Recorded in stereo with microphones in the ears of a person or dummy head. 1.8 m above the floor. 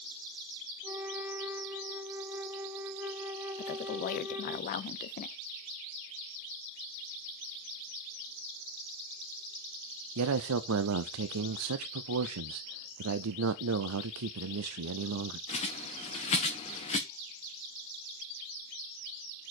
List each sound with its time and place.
0.8 s a flute: 10° right (ahead or behind), 0.9 m
3.6 s a woman speaking: 50° left (ahead or behind), 0.7 m
10.2 s a man speaking: 75° right (ahead or behind), 0.6 m
15.5 s a bird: 25° left (ahead or behind), 0.9 m